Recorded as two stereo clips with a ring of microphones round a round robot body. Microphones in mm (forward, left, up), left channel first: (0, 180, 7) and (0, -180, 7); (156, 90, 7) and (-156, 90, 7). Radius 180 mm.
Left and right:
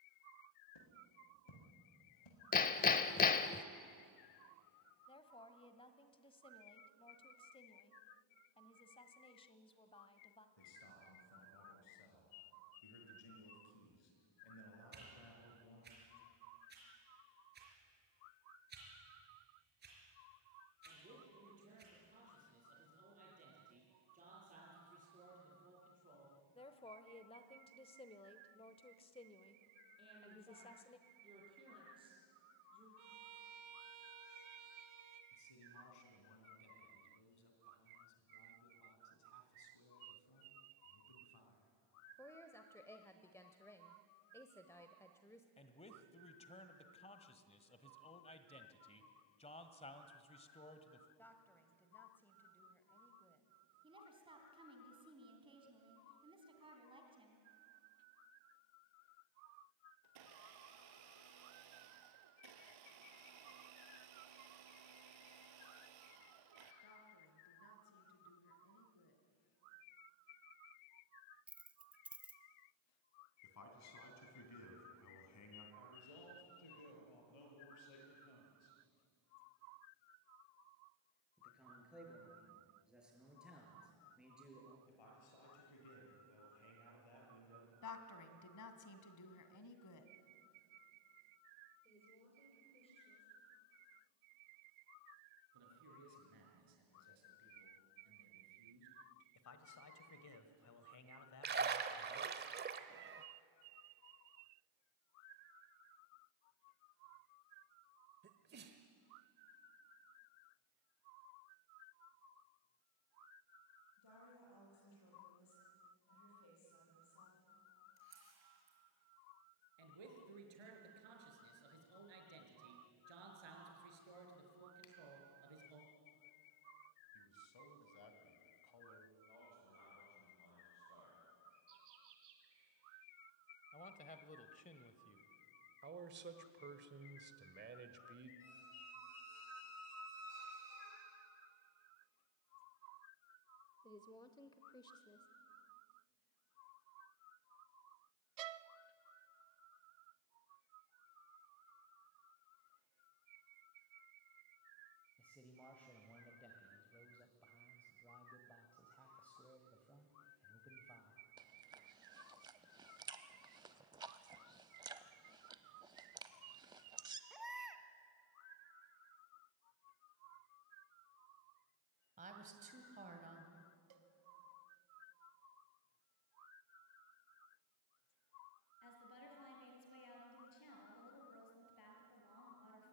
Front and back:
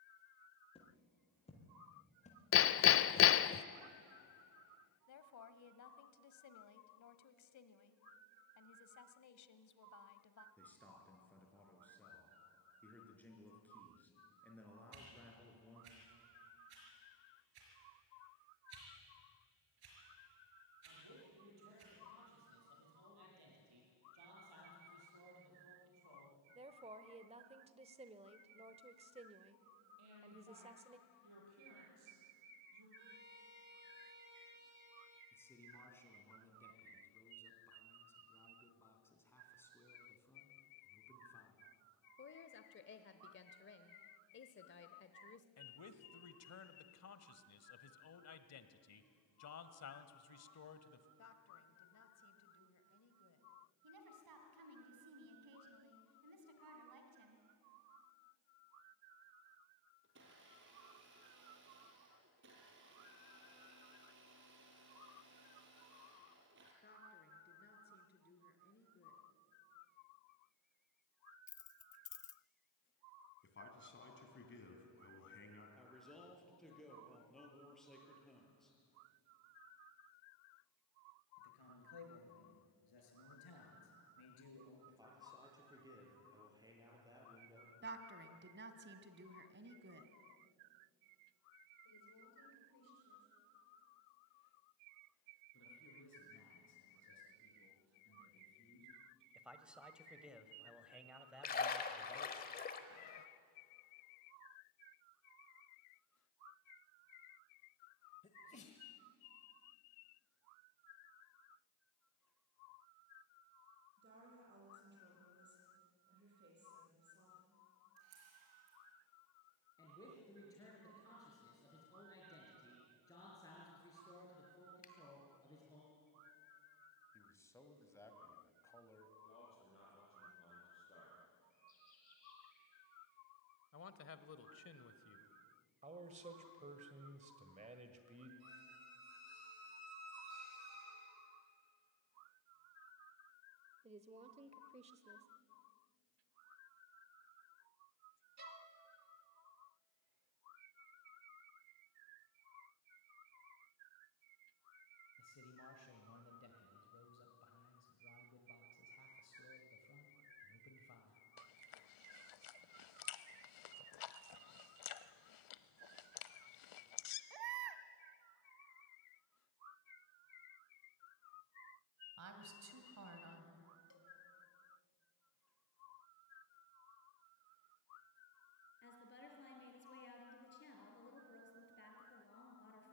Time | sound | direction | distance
0.8 | footsteps | 75° left | 6.5 m
2.5 | hammering | 30° left | 0.7 m
5.1 | a woman speaking | 15° left | 1.5 m
10.6 | a man speaking | 85° left | 5 m
14.9 | a whoosh | 155° right | 5 m
20.9 | a man speaking | 160° right | 9 m
26.6 | a woman speaking | 140° left | 1.2 m
30.0 | a woman speaking | 165° right | 8 m
33.0 | a violin | 115° right | 2 m
35.3 | a man speaking | 80° left | 4 m
42.2 | a woman speaking | 10° left | 1.1 m
45.6 | a man speaking | 20° left | 1.5 m
51.2 | a woman speaking | 5° left | 2 m
53.8 | a woman speaking | 165° right | 3 m
60.0 | a blender | 120° right | 1.8 m
66.8 | a woman speaking | 60° left | 4 m
71.5 | keys jangling | 10° right | 0.7 m
73.4 | a man speaking | 50° left | 3 m
75.7 | a man speaking | 90° left | 6.5 m
81.4 | a man speaking | straight ahead | 6 m
84.9 | a man speaking | 100° left | 7 m
87.8 | a woman speaking | 130° left | 2 m
91.8 | a woman speaking | 15° left | 7.5 m
95.5 | a man speaking | 60° right | 5.5 m
99.3 | a man speaking | 95° left | 2.0 m
101.4 | a splash | 45° right | 1.1 m
102.9 | a cat meowing | 30° right | 0.7 m
108.2 | a sneeze | 55° right | 1.1 m
114.0 | a woman speaking | 125° left | 8.5 m
118.0 | a camera shutter | 145° right | 5.5 m
119.8 | a man speaking | 80° right | 5 m
124.8 | a finger snap | 60° left | 2.5 m
127.1 | a man speaking | 80° left | 2.5 m
129.2 | a man speaking | 70° left | 8 m
131.5 | a bird | 70° right | 3 m
133.7 | a man speaking | 25° left | 1.2 m
135.8 | a man speaking | 125° right | 1.5 m
138.4 | a squeak | 170° right | 7 m
143.8 | a woman speaking | 150° left | 0.8 m
148.4 | a violin | 115° right | 0.6 m
155.2 | a man speaking | 5° left | 1.8 m
161.4 | chewing | 10° right | 0.7 m
167.3 | a baby crying | straight behind | 1.0 m
172.2 | a woman speaking | 155° right | 2.5 m
173.9 | a cowbell | 50° right | 1.3 m
178.8 | a woman speaking | 55° left | 5.5 m